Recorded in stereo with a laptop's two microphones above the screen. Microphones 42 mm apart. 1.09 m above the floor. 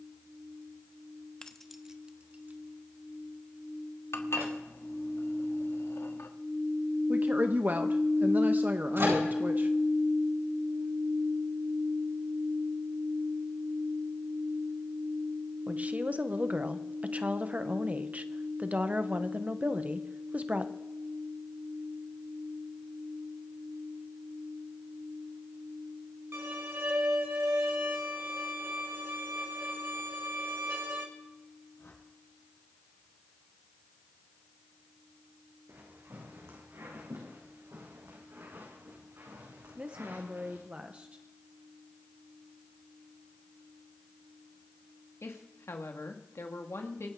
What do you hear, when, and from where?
1.4 s keys jangling: 20° left (ahead or behind), 1.0 m; by 4.5 s 65° right (ahead or behind), 3.5 m
4.1 s dishes clattering: 70° left (ahead or behind), 1.3 m
7.1 s a woman speaking: 40° right (ahead or behind), 0.7 m
9.0 s a microwave: 55° right (ahead or behind), 8 m
15.7 s a woman speaking: 35° right (ahead or behind), 0.8 m
26.3 s a violin: 60° right (ahead or behind), 1.6 m
31.8 s a whoosh: 75° left (ahead or behind), 7 m
35.7 s footsteps: 70° right (ahead or behind), 5 m
39.8 s a woman speaking: 30° right (ahead or behind), 0.7 m
45.2 s a woman speaking: 75° left (ahead or behind), 1.6 m